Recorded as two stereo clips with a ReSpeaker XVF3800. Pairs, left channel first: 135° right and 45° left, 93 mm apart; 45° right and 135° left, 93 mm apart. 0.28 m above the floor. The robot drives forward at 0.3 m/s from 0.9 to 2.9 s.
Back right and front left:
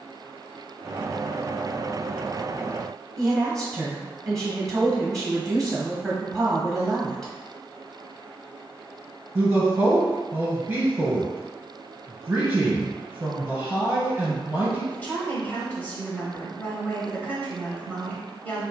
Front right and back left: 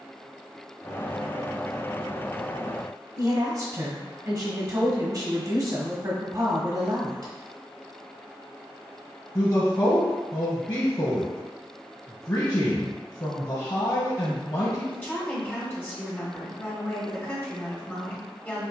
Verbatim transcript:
He had asked her, and she had told him she would do so if her papa would allow it. To the folk of Beethord, greeting from the high and mighty... The charming countess, you remember, ran away with a countryman of mine, young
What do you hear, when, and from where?
3.2 s a woman speaking: 140° left, 1.1 m
9.3 s a woman speaking: 15° right, 1.3 m
14.9 s a woman speaking: 85° right, 1.3 m